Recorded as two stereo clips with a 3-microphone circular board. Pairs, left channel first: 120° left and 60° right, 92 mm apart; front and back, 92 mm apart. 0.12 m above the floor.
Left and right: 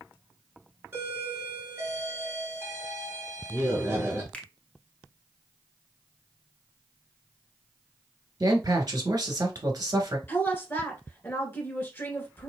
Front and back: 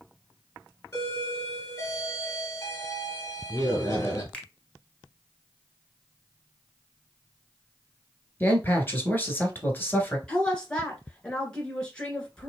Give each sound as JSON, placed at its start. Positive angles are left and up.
{"t": 0.9, "sound": "a doorbell", "azimuth_deg": -25, "distance_m": 1.7}
{"t": 4.3, "sound": "a finger snap", "azimuth_deg": 60, "distance_m": 0.9}
{"t": 8.4, "sound": "a man speaking", "azimuth_deg": -60, "distance_m": 1.4}
{"t": 10.3, "sound": "a woman speaking", "azimuth_deg": 70, "distance_m": 1.5}